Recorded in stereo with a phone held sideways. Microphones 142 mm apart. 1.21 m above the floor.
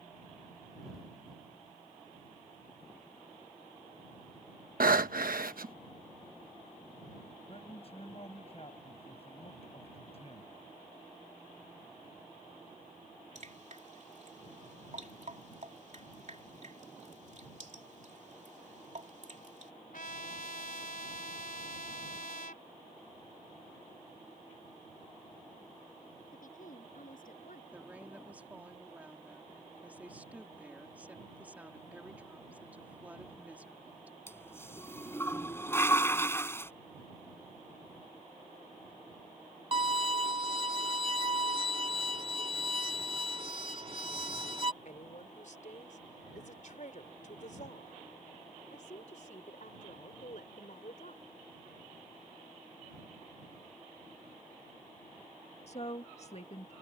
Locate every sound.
4.8 s breathing: 90° right
7.5 s a man speaking: 45° left (ahead or behind)
13.3 s dripping: 55° right (ahead or behind)
19.9 s a trumpet: 75° left (ahead or behind)
26.3 s a woman speaking: 70° left (ahead or behind)
27.7 s a woman speaking: 10° right (ahead or behind)
34.3 s a toilet flushing: 15° left (ahead or behind)
39.7 s a violin: 40° right (ahead or behind)
44.9 s a woman speaking: 60° left (ahead or behind)
48.7 s a woman speaking: 60° left (ahead or behind)
55.7 s a woman speaking: 50° left (ahead or behind)